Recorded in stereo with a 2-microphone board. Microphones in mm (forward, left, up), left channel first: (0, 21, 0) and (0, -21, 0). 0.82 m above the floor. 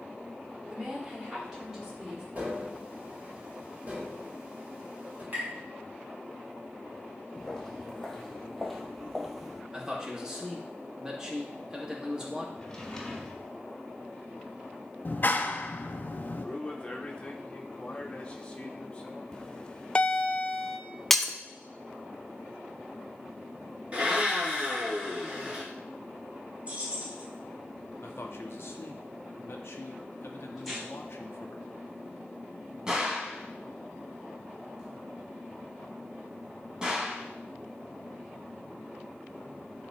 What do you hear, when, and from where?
0.7 s a woman speaking: 20° right (ahead or behind), 4.5 m; by 2.2 s 15° right (ahead or behind), 4 m
2.4 s tapping: 35° right (ahead or behind), 4.5 m
5.3 s tapping: 40° right (ahead or behind), 4.5 m
7.3 s footsteps: 10° left (ahead or behind), 2 m; by 9.6 s 5° right (ahead or behind), 1.1 m
9.7 s a man speaking: 15° right (ahead or behind), 1.8 m
12.6 s a drawer: 15° left (ahead or behind), 1.5 m
15.1 s a clap: 45° left (ahead or behind), 0.5 m
16.4 s a man speaking: 20° left (ahead or behind), 1.1 m
19.3 s a bell: 20° left (ahead or behind), 0.6 m
21.1 s breaking glass: 5° left (ahead or behind), 0.5 m
23.9 s a blender: 30° right (ahead or behind), 3 m
26.7 s keys jangling: 35° right (ahead or behind), 2 m
28.0 s a man speaking: 65° left (ahead or behind), 1.0 m
30.6 s tearing paper: 5° right (ahead or behind), 3.5 m
32.9 s a gunshot: 20° right (ahead or behind), 2 m